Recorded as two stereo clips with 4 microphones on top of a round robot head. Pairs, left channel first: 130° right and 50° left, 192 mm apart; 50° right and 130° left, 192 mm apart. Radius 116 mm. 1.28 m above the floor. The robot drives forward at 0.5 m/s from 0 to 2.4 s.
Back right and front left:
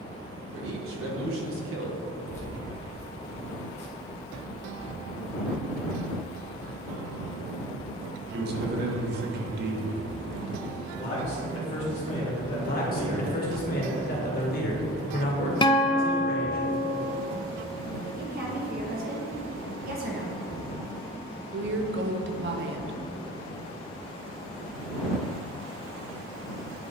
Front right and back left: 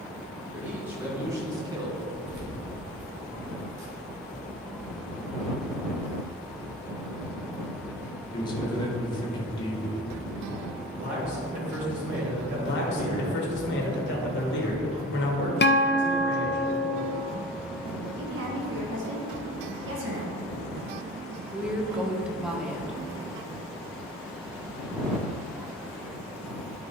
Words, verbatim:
Each revolution is killed. Roots of heaven thinking deeply. Blacks at first dismayed that blacks at first dismayed at the death of their leader were now working in rage. Academy for your husband? Yes or no? We're going to buy it.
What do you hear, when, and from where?
0.5 s a man speaking: 45° left, 2 m; by 2.0 s 60° left, 1.7 m
2.2 s keys jangling: 155° left, 1.8 m
8.3 s a man speaking: 15° left, 1.4 m
10.9 s a man speaking: 175° left, 2.5 m
12.6 s a man speaking: 80° right, 1.8 m
15.6 s a guitar: 65° right, 0.7 m
18.0 s a woman speaking: 95° left, 1.1 m
21.5 s a woman speaking: 40° left, 0.9 m